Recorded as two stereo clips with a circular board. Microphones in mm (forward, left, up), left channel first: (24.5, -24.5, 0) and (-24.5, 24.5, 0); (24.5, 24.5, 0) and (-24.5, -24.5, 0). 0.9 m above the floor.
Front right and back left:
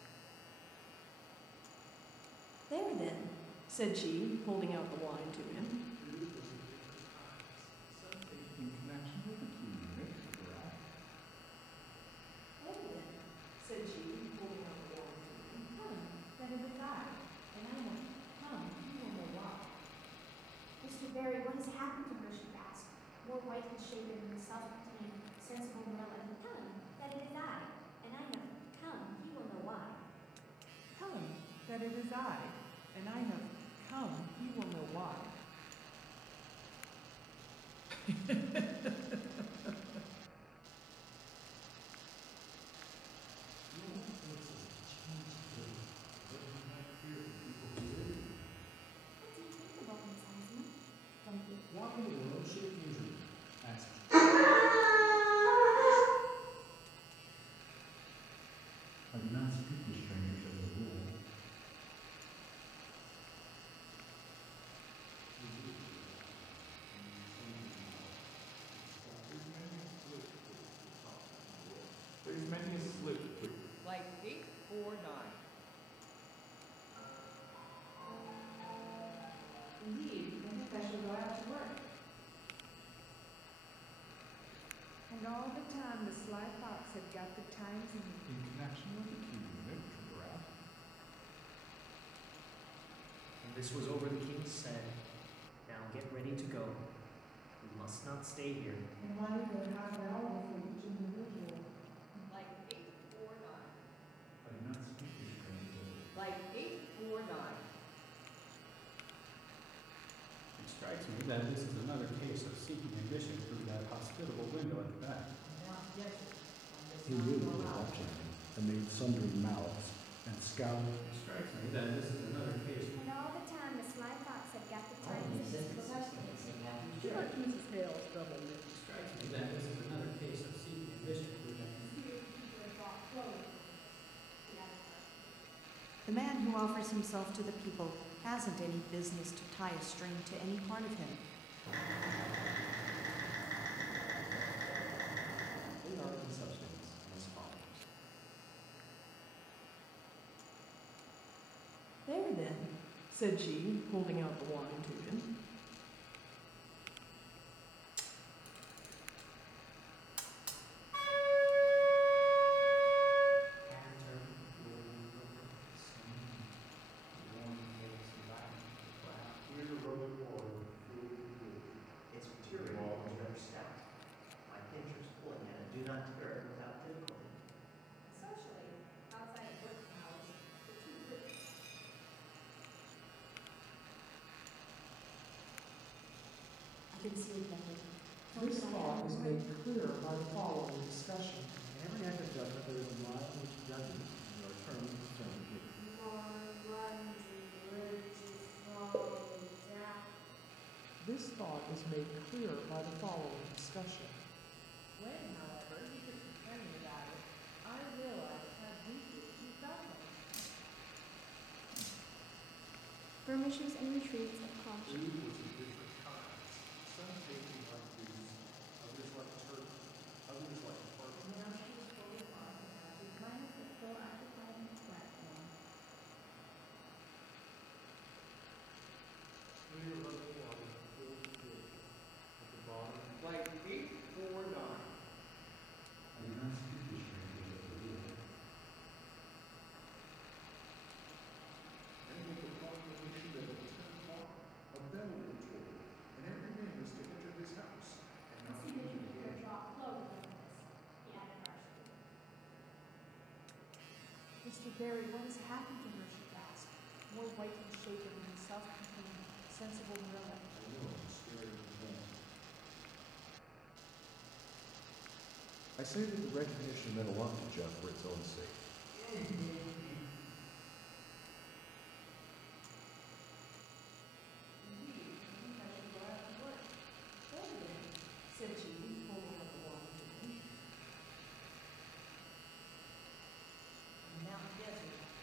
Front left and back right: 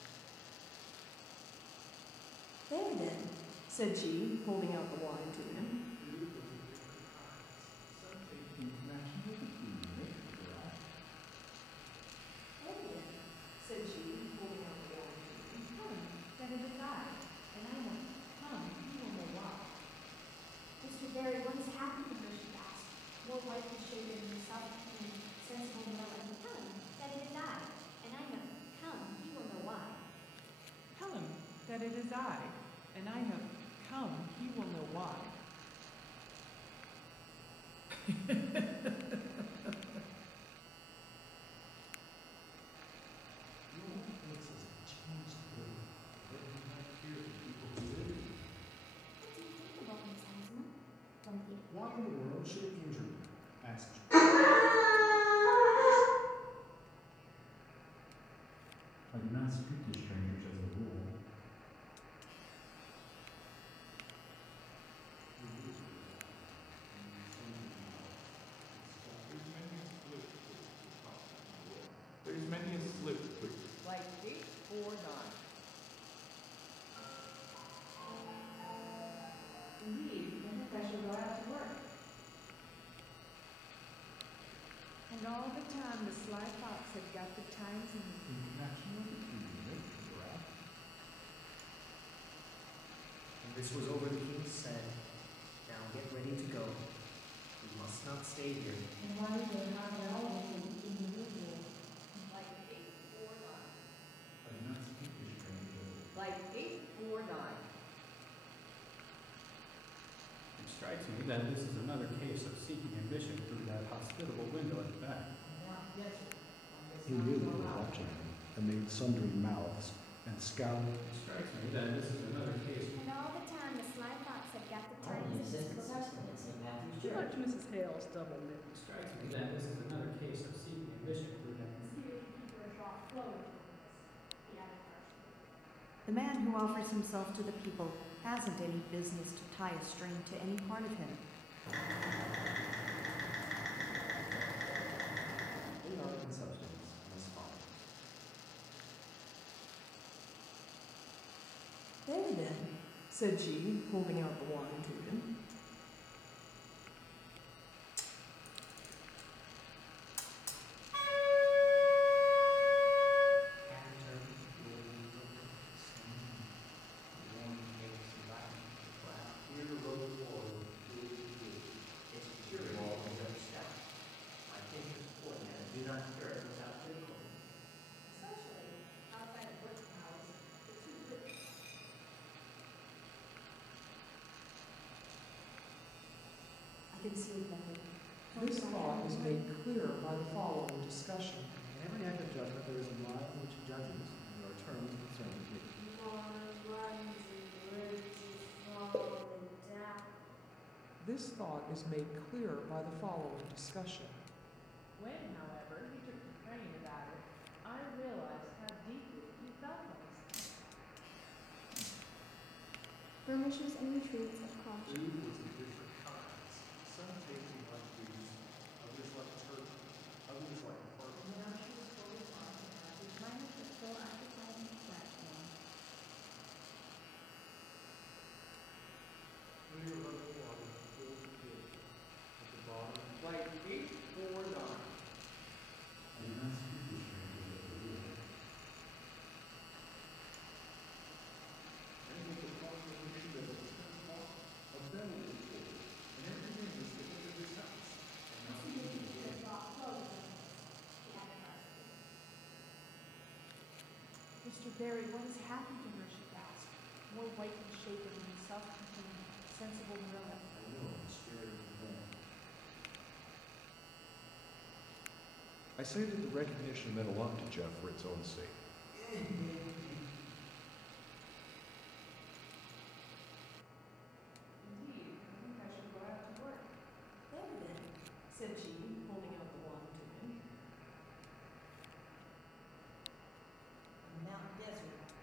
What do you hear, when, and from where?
2.7 s a woman speaking: 35° left, 0.8 m
6.0 s a man speaking: 150° left, 3 m
8.6 s a man speaking: 50° left, 0.7 m
12.6 s a woman speaking: 120° left, 3 m
15.7 s a woman speaking: 120° left, 0.8 m
20.8 s a woman speaking: 160° left, 3 m
26.4 s a woman speaking: 30° right, 1.1 m
31.0 s a woman speaking: 150° left, 0.7 m
37.9 s a giggle: 110° right, 0.5 m
43.7 s a man speaking: 145° left, 1.8 m
47.8 s a pop: 105° right, 0.5 m
49.2 s a woman speaking: 75° left, 1.1 m
51.7 s a man speaking: 35° right, 1.2 m
54.1 s a scream: 100° left, 1.9 m
59.1 s a man speaking: 20° left, 1.0 m
65.3 s a man speaking: 170° left, 3 m
69.3 s a man speaking: 40° right, 1.4 m
72.2 s a man speaking: 20° right, 0.9 m
73.8 s a woman speaking: 45° left, 0.7 m
76.9 s a piano: 140° left, 2 m
79.8 s a woman speaking: 60° left, 2.0 m
85.1 s a woman speaking: 5° right, 0.6 m
88.3 s a man speaking: 140° right, 0.8 m
93.4 s a man speaking: 65° left, 1.0 m
99.0 s a woman speaking: 170° right, 2.5 m
102.3 s a woman speaking: 135° right, 1.8 m
104.4 s a man speaking: straight behind, 2 m
106.2 s a woman speaking: 90° right, 1.2 m
110.6 s a man speaking: 160° left, 0.9 m
115.4 s a man speaking: 40° left, 1.1 m
117.1 s a man speaking: 20° right, 0.6 m
121.0 s a man speaking: 155° right, 2.5 m
123.0 s a woman speaking: straight behind, 0.8 m
125.0 s a man speaking: 105° left, 1.3 m
127.0 s a woman speaking: 120° left, 0.5 m
128.7 s a man speaking: 145° right, 2 m
131.8 s a woman speaking: 90° left, 2.5 m
136.1 s a woman speaking: 125° right, 0.6 m
141.7 s typing on a keyboard: 135° left, 1.5 m
145.8 s a man speaking: 40° left, 1.0 m
152.1 s a woman speaking: 15° left, 0.5 m
158.0 s a camera shutter: 70° left, 0.6 m
160.9 s a flute: 95° right, 1.3 m
163.7 s a man speaking: 60° right, 1.5 m
169.5 s a man speaking: 100° left, 2 m
172.1 s a man speaking: 150° left, 3 m
178.0 s a woman speaking: 170° right, 2.5 m
181.2 s a dropped coin: 70° right, 1.7 m
186.9 s a woman speaking: 170° right, 0.9 m
188.3 s a woman speaking: 45° right, 1.3 m
191.7 s a man speaking: 125° left, 0.9 m
195.7 s singing: 100° left, 2 m
198.9 s a pop: 175° right, 0.5 m
201.0 s a woman speaking: 40° right, 0.5 m
205.0 s a woman speaking: 120° left, 0.7 m
210.3 s dripping: 50° right, 0.7 m
213.3 s a woman speaking: 50° left, 0.7 m
214.9 s a man speaking: 85° left, 1.6 m
221.1 s a woman speaking: 160° right, 2.5 m
223.2 s a woman speaking: 120° left, 0.6 m
229.7 s a man speaking: 170° right, 1.1 m
233.2 s a woman speaking: 90° left, 1.3 m
236.1 s a man speaking: 70° left, 2.5 m
242.1 s a man speaking: 90° left, 1.9 m
248.5 s a woman speaking: 165° right, 2 m
254.4 s a woman speaking: 160° left, 0.7 m
260.5 s a man speaking: 75° right, 1.3 m
265.8 s a man speaking: 35° right, 0.6 m
268.9 s laughter: 130° left, 2.5 m
274.6 s a woman speaking: 85° left, 1.4 m
277.3 s a woman speaking: 105° left, 1.3 m
284.0 s a man speaking: 120° right, 1.4 m